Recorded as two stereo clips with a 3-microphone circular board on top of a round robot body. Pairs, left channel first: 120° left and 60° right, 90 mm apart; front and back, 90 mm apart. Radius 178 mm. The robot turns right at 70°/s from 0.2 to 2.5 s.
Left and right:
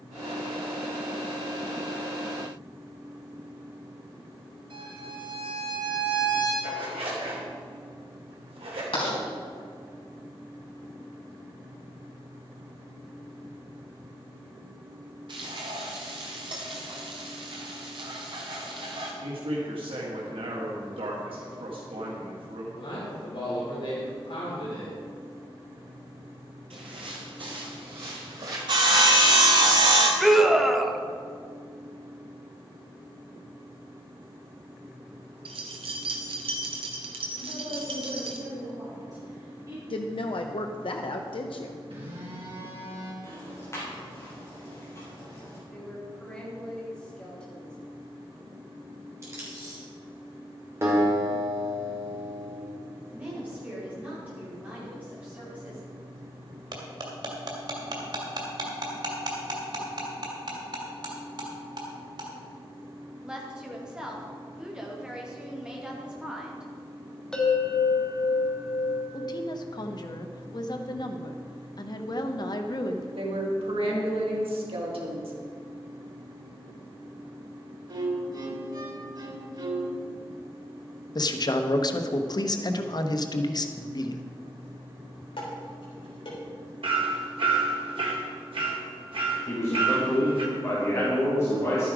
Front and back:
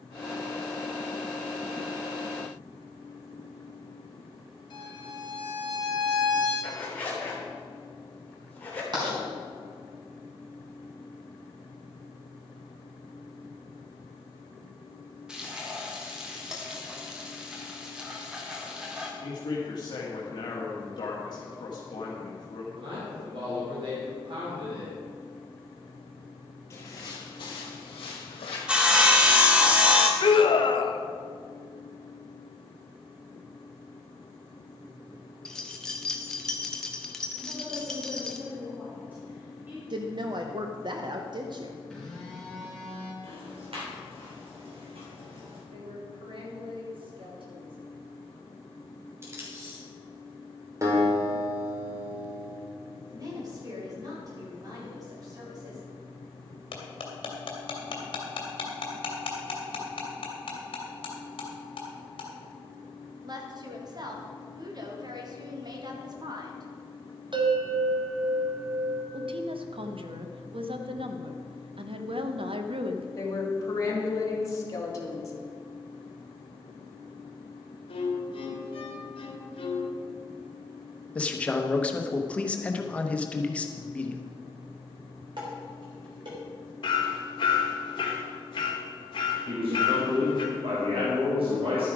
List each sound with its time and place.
4.7 s a violin: 35° right, 4 m
6.6 s a zipper: 75° right, 3 m
8.9 s writing: 140° left, 4 m
15.3 s frying: 100° right, 1.2 m
19.2 s a man speaking: 40° right, 1.9 m
22.7 s a man speaking: 150° left, 3.5 m
26.7 s footsteps: 55° right, 1.3 m; by 28.6 s 20° right, 2.5 m
28.7 s sawing: 100° right, 0.6 m
30.2 s a scream: 30° left, 1.1 m
35.5 s keys jangling: 85° right, 0.9 m
37.4 s a woman speaking: 110° right, 5 m
39.9 s a woman speaking: 145° left, 0.6 m
41.9 s a phone buzzing: 85° right, 4.5 m
43.2 s ticking: straight behind, 4 m
45.7 s a woman speaking: 160° right, 3.5 m
49.2 s tape being pulled: 120° right, 3.5 m
50.8 s a guitar: 125° right, 2.5 m
53.1 s a woman speaking: 135° right, 5 m
56.7 s cutlery clinking: 25° right, 2.5 m
63.2 s a woman speaking: 140° right, 2 m
67.3 s a bell: 160° right, 1.8 m
69.1 s a woman speaking: 160° left, 0.9 m
73.2 s a woman speaking: 55° right, 3 m
77.9 s a violin: 20° right, 1.9 m
81.2 s a man speaking: 75° left, 1.0 m
85.4 s dishes clattering: 145° left, 3.5 m
86.8 s hammering: 35° right, 1.4 m
89.5 s a man speaking: straight behind, 3.5 m